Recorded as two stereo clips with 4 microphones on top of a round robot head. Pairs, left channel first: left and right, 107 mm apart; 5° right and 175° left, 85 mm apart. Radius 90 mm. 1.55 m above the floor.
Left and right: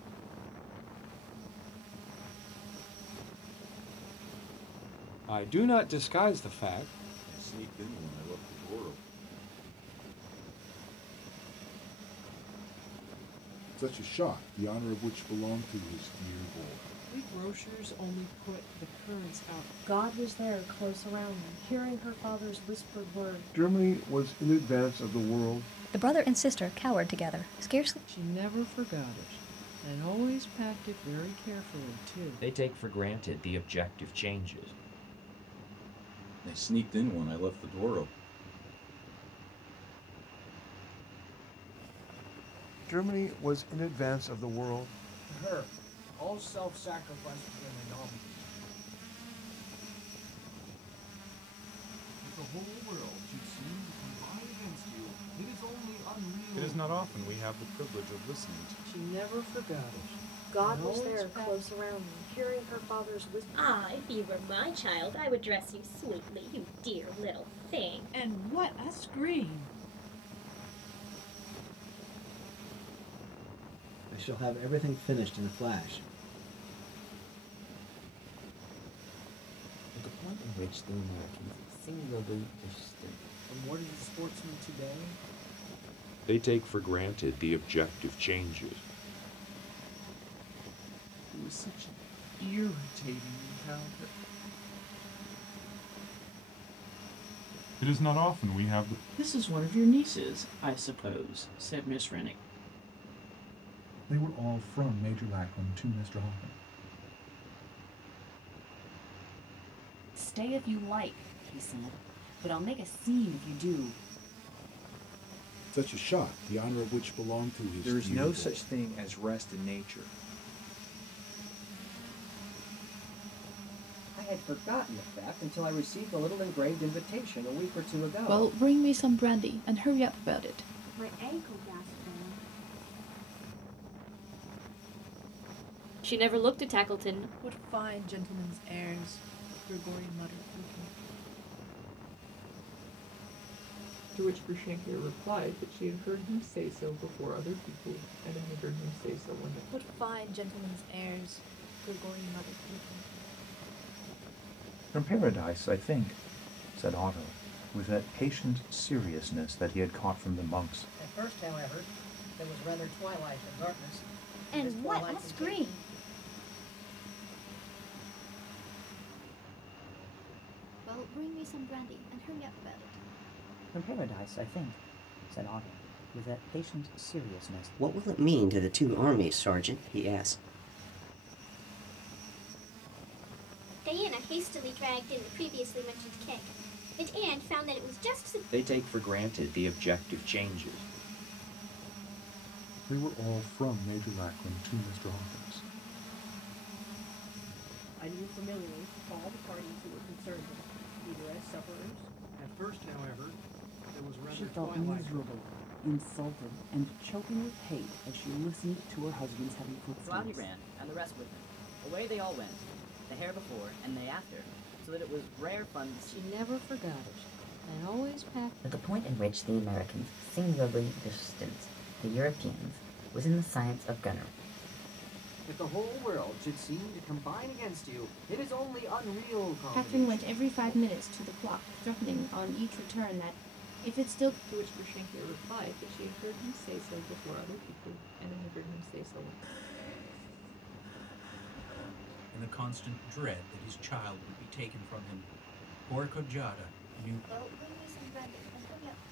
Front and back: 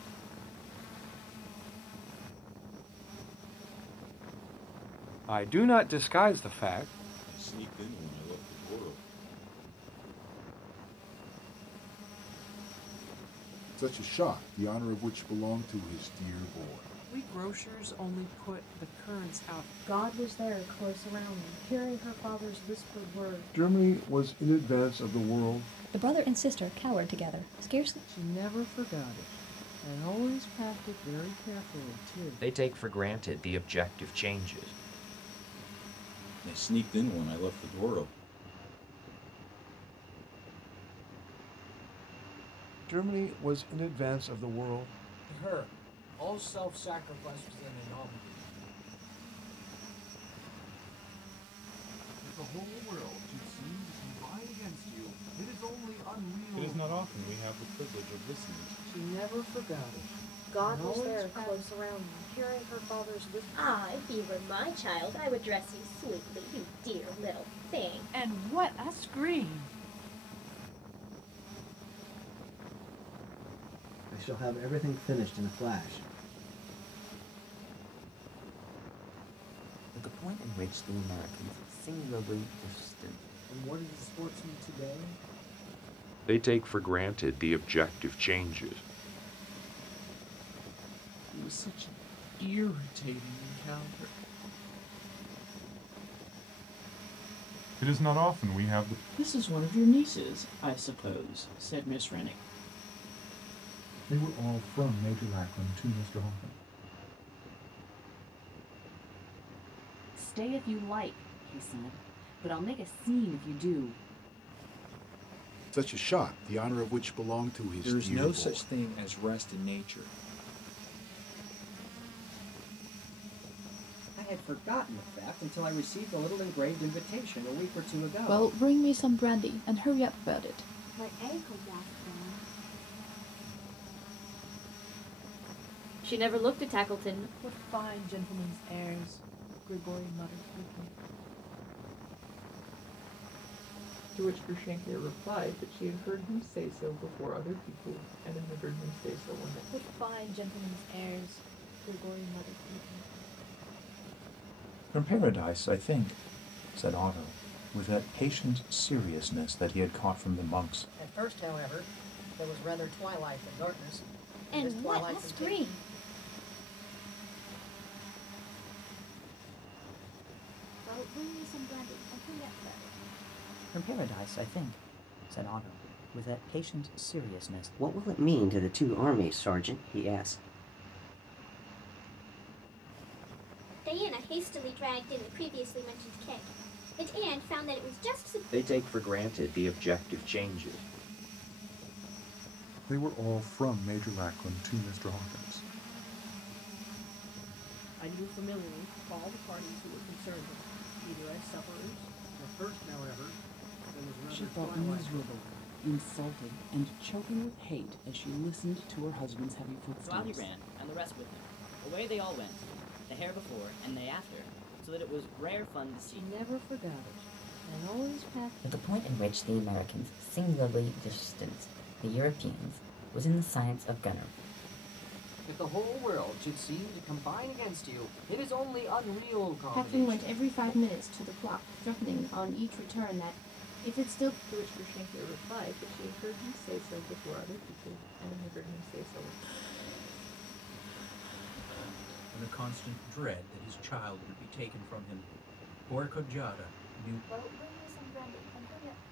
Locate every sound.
5.3 s a man speaking: 65° left, 0.7 m
7.3 s a man speaking: 20° right, 1.2 m
13.8 s a man speaking: 35° left, 1.0 m
17.1 s a woman speaking: 55° left, 1.0 m
19.9 s a woman speaking: 115° right, 1.7 m
23.5 s a man speaking: 15° left, 0.8 m
25.9 s a woman speaking: straight behind, 0.5 m
28.1 s a woman speaking: 65° right, 0.5 m
32.4 s a man speaking: 90° left, 1.3 m
36.5 s a man speaking: 30° right, 0.9 m
42.9 s a man speaking: 155° left, 0.5 m
45.3 s a man speaking: 25° left, 1.6 m
52.2 s a man speaking: 115° right, 2.5 m
56.6 s a man speaking: 140° right, 0.6 m
58.9 s a woman speaking: 80° right, 2 m
60.5 s a woman speaking: 80° right, 2.5 m
63.5 s a woman speaking: 120° right, 2 m
68.1 s a woman speaking: 100° left, 1.0 m
74.1 s a man speaking: 125° right, 1.7 m
80.0 s a man speaking: 55° left, 1.4 m
83.5 s a man speaking: 65° right, 0.9 m
86.3 s a man speaking: 70° left, 0.7 m
91.3 s a woman speaking: 15° left, 0.8 m
97.8 s a man speaking: 120° left, 0.7 m
99.2 s a woman speaking: 70° right, 1.2 m
104.1 s a man speaking: 60° right, 1.8 m
110.2 s a woman speaking: 110° right, 1.9 m
115.7 s a man speaking: 75° left, 0.9 m
117.8 s a man speaking: 5° left, 0.9 m
124.2 s a man speaking: 35° right, 1.1 m
128.3 s a woman speaking: 55° right, 0.6 m
131.0 s a woman speaking: 85° right, 1.3 m
136.0 s a woman speaking: 110° right, 0.8 m
137.4 s a woman speaking: 75° right, 0.9 m
144.2 s a woman speaking: 90° right, 1.7 m
149.7 s a woman speaking: 135° right, 0.7 m
154.9 s a man speaking: 10° left, 1.0 m
161.0 s a man speaking: 30° left, 1.8 m
164.5 s a woman speaking: 5° left, 1.0 m
170.9 s a woman speaking: 60° right, 1.5 m
173.7 s a man speaking: 30° left, 0.7 m
177.8 s a man speaking: 85° right, 0.9 m
183.8 s a woman speaking: 80° right, 2.5 m
188.5 s a man speaking: 105° right, 1.8 m
192.9 s a man speaking: 45° left, 0.8 m
198.0 s a man speaking: 15° left, 0.8 m
202.4 s a man speaking: 70° right, 2.5 m
204.3 s a woman speaking: 15° right, 0.6 m
210.1 s a man speaking: 25° right, 0.8 m
216.1 s a woman speaking: 135° right, 0.5 m
218.6 s a man speaking: 5° right, 1.4 m
225.5 s a man speaking: 25° left, 1.5 m
229.7 s a woman speaking: 55° right, 1.1 m
234.5 s a woman speaking: 115° right, 2 m
239.4 s whispering: 20° left, 1.2 m
242.3 s a man speaking: 75° right, 2.5 m
247.3 s a woman speaking: 75° right, 2.5 m